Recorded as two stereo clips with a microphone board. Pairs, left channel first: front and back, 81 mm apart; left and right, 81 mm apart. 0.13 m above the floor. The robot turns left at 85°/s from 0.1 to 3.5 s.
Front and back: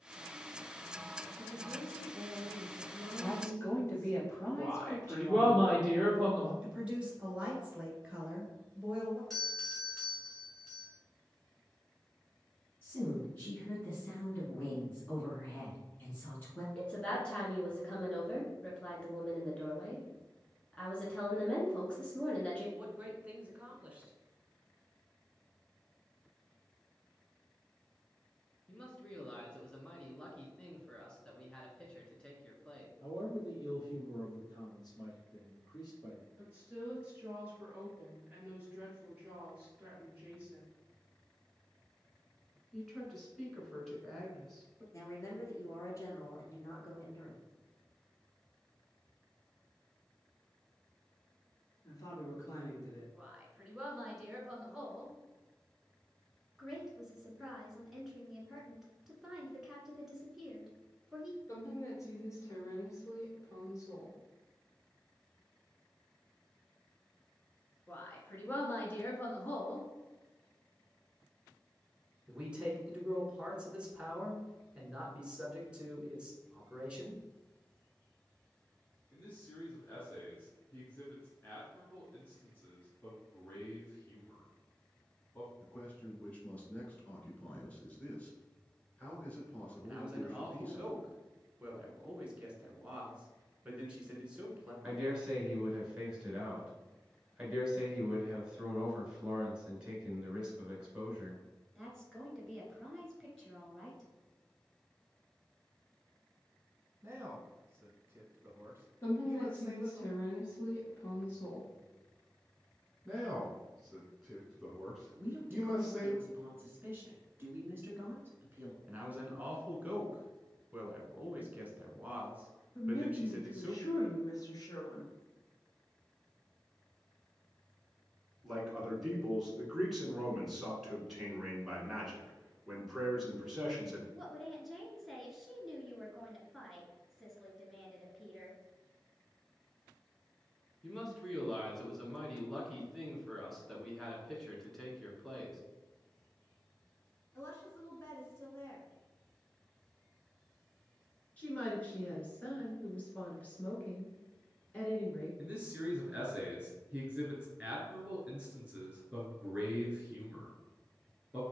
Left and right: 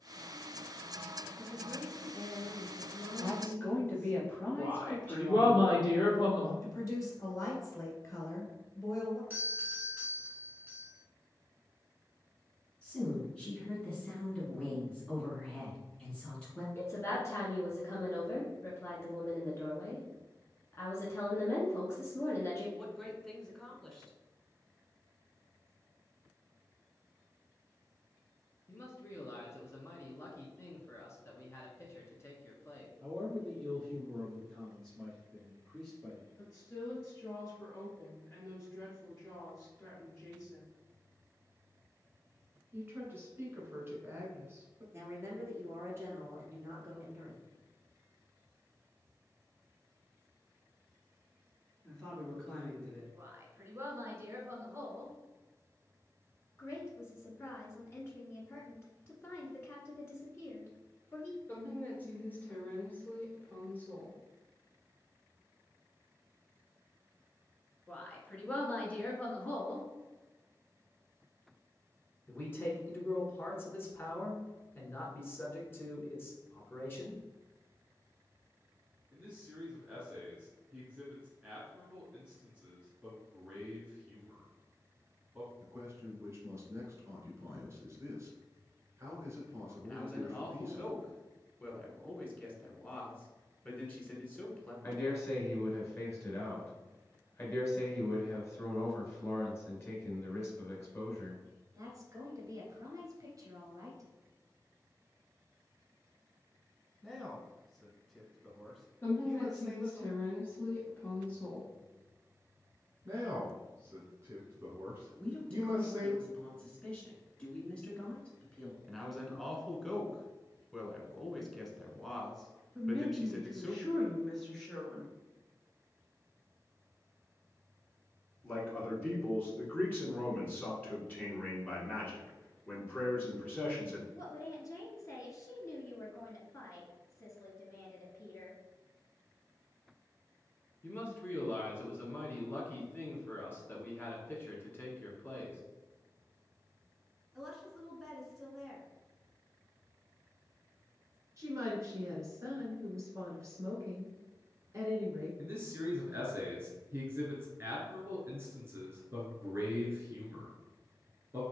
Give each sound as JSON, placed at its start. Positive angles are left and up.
{"t": 1.4, "sound": "a woman speaking", "azimuth_deg": -130, "distance_m": 1.5}
{"t": 3.2, "sound": "a woman speaking", "azimuth_deg": 65, "distance_m": 1.7}
{"t": 4.6, "sound": "a woman speaking", "azimuth_deg": 80, "distance_m": 1.6}
{"t": 6.6, "sound": "a woman speaking", "azimuth_deg": 110, "distance_m": 1.8}
{"t": 9.3, "sound": "a doorbell", "azimuth_deg": -85, "distance_m": 1.5}
{"t": 12.8, "sound": "a woman speaking", "azimuth_deg": 25, "distance_m": 1.8}
{"t": 16.8, "sound": "a woman speaking", "azimuth_deg": 65, "distance_m": 1.2}
{"t": 22.8, "sound": "a woman speaking", "azimuth_deg": 160, "distance_m": 1.0}
{"t": 28.7, "sound": "a man speaking", "azimuth_deg": 70, "distance_m": 1.2}
{"t": 33.0, "sound": "a man speaking", "azimuth_deg": -10, "distance_m": 1.9}
{"t": 36.4, "sound": "a woman speaking", "azimuth_deg": 120, "distance_m": 1.5}
{"t": 42.7, "sound": "a woman speaking", "azimuth_deg": -85, "distance_m": 1.5}
{"t": 44.9, "sound": "a woman speaking", "azimuth_deg": -35, "distance_m": 1.8}
{"t": 51.8, "sound": "a man speaking", "azimuth_deg": 10, "distance_m": 1.8}
{"t": 53.1, "sound": "a woman speaking", "azimuth_deg": -100, "distance_m": 1.1}
{"t": 56.6, "sound": "a woman speaking", "azimuth_deg": 100, "distance_m": 1.2}
{"t": 61.5, "sound": "a woman speaking", "azimuth_deg": 30, "distance_m": 2.0}
{"t": 67.9, "sound": "a woman speaking", "azimuth_deg": 35, "distance_m": 1.3}
{"t": 72.3, "sound": "a man speaking", "azimuth_deg": 120, "distance_m": 1.3}
{"t": 79.1, "sound": "a man speaking", "azimuth_deg": -30, "distance_m": 1.4}
{"t": 85.6, "sound": "a man speaking", "azimuth_deg": -60, "distance_m": 1.6}
{"t": 89.8, "sound": "a man speaking", "azimuth_deg": 130, "distance_m": 1.1}
{"t": 94.8, "sound": "a man speaking", "azimuth_deg": 110, "distance_m": 2.0}
{"t": 101.8, "sound": "a woman speaking", "azimuth_deg": -80, "distance_m": 1.5}
{"t": 107.0, "sound": "a man speaking", "azimuth_deg": 170, "distance_m": 1.4}
{"t": 109.0, "sound": "a woman speaking", "azimuth_deg": 40, "distance_m": 1.5}
{"t": 113.0, "sound": "a man speaking", "azimuth_deg": -95, "distance_m": 1.8}
{"t": 115.1, "sound": "a woman speaking", "azimuth_deg": 150, "distance_m": 1.9}
{"t": 118.9, "sound": "a man speaking", "azimuth_deg": 175, "distance_m": 1.0}
{"t": 122.8, "sound": "a woman speaking", "azimuth_deg": 5, "distance_m": 1.8}
{"t": 128.4, "sound": "a man speaking", "azimuth_deg": 95, "distance_m": 1.3}
{"t": 134.1, "sound": "a woman speaking", "azimuth_deg": 90, "distance_m": 1.4}
{"t": 140.8, "sound": "a man speaking", "azimuth_deg": 85, "distance_m": 1.3}
{"t": 147.3, "sound": "a woman speaking", "azimuth_deg": -5, "distance_m": 1.4}
{"t": 151.4, "sound": "a woman speaking", "azimuth_deg": -60, "distance_m": 1.7}
{"t": 155.4, "sound": "a man speaking", "azimuth_deg": -110, "distance_m": 1.9}